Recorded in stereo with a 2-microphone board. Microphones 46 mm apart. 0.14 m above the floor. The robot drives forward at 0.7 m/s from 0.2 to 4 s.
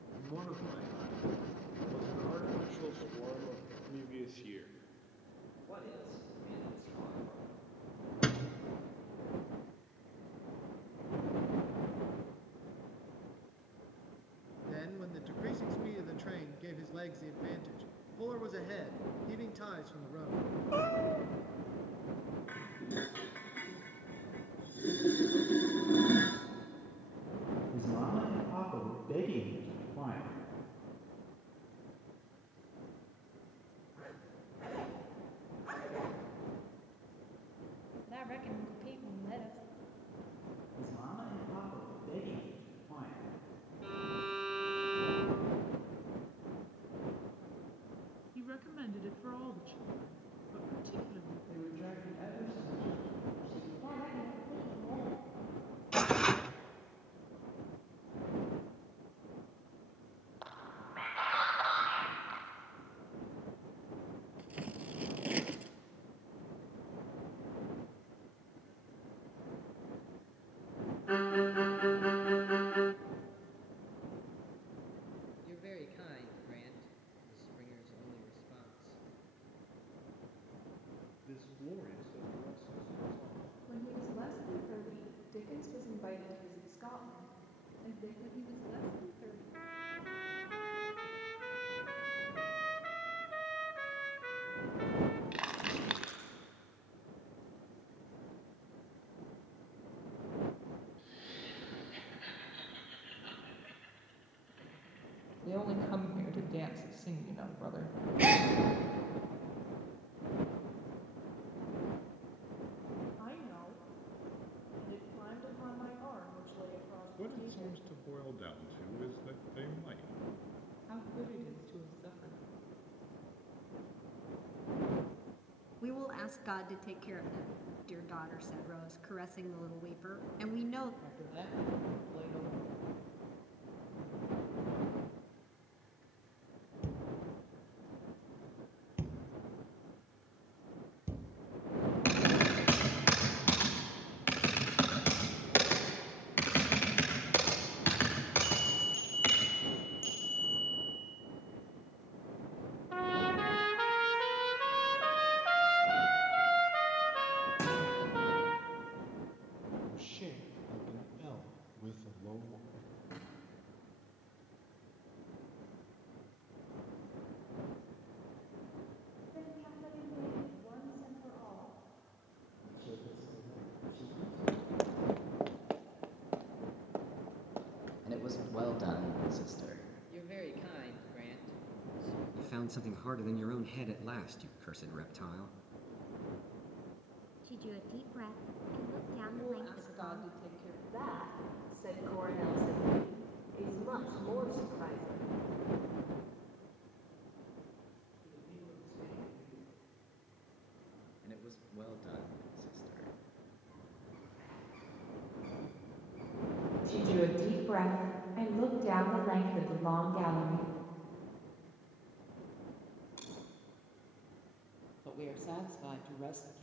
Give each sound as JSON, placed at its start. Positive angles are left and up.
{"t": 0.1, "sound": "a man speaking", "side_deg": 5, "distance_m": 5.0}
{"t": 5.7, "sound": "a man speaking", "side_deg": 70, "distance_m": 8.5}
{"t": 8.2, "sound": "a thud", "side_deg": 20, "distance_m": 0.9}
{"t": 14.7, "sound": "a man speaking", "side_deg": -5, "distance_m": 1.7}
{"t": 20.7, "sound": "a cat meowing", "side_deg": 75, "distance_m": 0.8}
{"t": 22.5, "sound": "dishes clattering", "side_deg": 45, "distance_m": 1.0}
{"t": 27.7, "sound": "a man speaking", "side_deg": 30, "distance_m": 4.5}
{"t": 34.0, "sound": "a zipper", "side_deg": 10, "distance_m": 3.5}
{"t": 38.1, "sound": "a woman speaking", "side_deg": -10, "distance_m": 3.0}
{"t": 40.8, "sound": "a man speaking", "side_deg": 55, "distance_m": 5.5}
{"t": 43.8, "sound": "a violin", "side_deg": -15, "distance_m": 0.7}
{"t": 48.4, "sound": "a woman speaking", "side_deg": -35, "distance_m": 1.2}
{"t": 51.5, "sound": "a woman speaking", "side_deg": 60, "distance_m": 7.0}
{"t": 53.8, "sound": "a woman speaking", "side_deg": 70, "distance_m": 4.5}
{"t": 55.9, "sound": "tearing paper", "side_deg": 15, "distance_m": 0.5}
{"t": 60.4, "sound": "a man speaking", "side_deg": 15, "distance_m": 4.0}
{"t": 64.4, "sound": "scissors", "side_deg": -35, "distance_m": 0.7}
{"t": 71.1, "sound": "a violin", "side_deg": 35, "distance_m": 0.5}
{"t": 75.4, "sound": "a man speaking", "side_deg": 10, "distance_m": 1.9}
{"t": 81.2, "sound": "a man speaking", "side_deg": 25, "distance_m": 2.5}
{"t": 83.7, "sound": "a woman speaking", "side_deg": 70, "distance_m": 7.0}
{"t": 88.2, "sound": "a woman speaking", "side_deg": 30, "distance_m": 3.0}
{"t": 89.5, "sound": "a trumpet", "side_deg": 5, "distance_m": 1.3}
{"t": 95.3, "sound": "crushing", "side_deg": -20, "distance_m": 3.5}
{"t": 101.0, "sound": "laughter", "side_deg": 10, "distance_m": 3.0}
{"t": 105.5, "sound": "a woman speaking", "side_deg": 5, "distance_m": 4.0}
{"t": 108.2, "sound": "a gasp", "side_deg": -30, "distance_m": 2.0}
{"t": 113.2, "sound": "a woman speaking", "side_deg": 55, "distance_m": 4.5}
{"t": 117.2, "sound": "a man speaking", "side_deg": 35, "distance_m": 1.8}
{"t": 120.9, "sound": "a woman speaking", "side_deg": -10, "distance_m": 2.5}
{"t": 125.8, "sound": "a woman speaking", "side_deg": 15, "distance_m": 1.2}
{"t": 131.0, "sound": "a man speaking", "side_deg": -30, "distance_m": 5.0}
{"t": 136.8, "sound": "a thud", "side_deg": -60, "distance_m": 0.8}
{"t": 142.1, "sound": "typing on a keyboard", "side_deg": 50, "distance_m": 5.0}
{"t": 148.4, "sound": "a bell", "side_deg": 60, "distance_m": 10.0}
{"t": 152.9, "sound": "a trumpet", "side_deg": 15, "distance_m": 3.0}
{"t": 157.6, "sound": "a thud", "side_deg": 65, "distance_m": 9.0}
{"t": 159.9, "sound": "a man speaking", "side_deg": -20, "distance_m": 3.5}
{"t": 162.7, "sound": "a drawer", "side_deg": 85, "distance_m": 8.5}
{"t": 169.3, "sound": "a woman speaking", "side_deg": 45, "distance_m": 8.0}
{"t": 172.6, "sound": "a man speaking", "side_deg": 70, "distance_m": 4.5}
{"t": 174.5, "sound": "running footsteps", "side_deg": 30, "distance_m": 0.6}
{"t": 178.1, "sound": "a man speaking", "side_deg": 5, "distance_m": 4.5}
{"t": 180.1, "sound": "a man speaking", "side_deg": -15, "distance_m": 3.0}
{"t": 182.3, "sound": "a man speaking", "side_deg": -5, "distance_m": 1.1}
{"t": 187.4, "sound": "a woman speaking", "side_deg": -35, "distance_m": 1.6}
{"t": 189.2, "sound": "a woman speaking", "side_deg": 5, "distance_m": 4.5}
{"t": 190.8, "sound": "a woman speaking", "side_deg": -35, "distance_m": 7.5}
{"t": 198.2, "sound": "a man speaking", "side_deg": 60, "distance_m": 9.5}
{"t": 201.2, "sound": "a man speaking", "side_deg": 25, "distance_m": 2.5}
{"t": 203.7, "sound": "a bird", "side_deg": 25, "distance_m": 9.0}
{"t": 206.8, "sound": "a woman speaking", "side_deg": 60, "distance_m": 9.0}
{"t": 213.2, "sound": "chewing", "side_deg": 60, "distance_m": 7.5}
{"t": 215.1, "sound": "a woman speaking", "side_deg": 30, "distance_m": 3.5}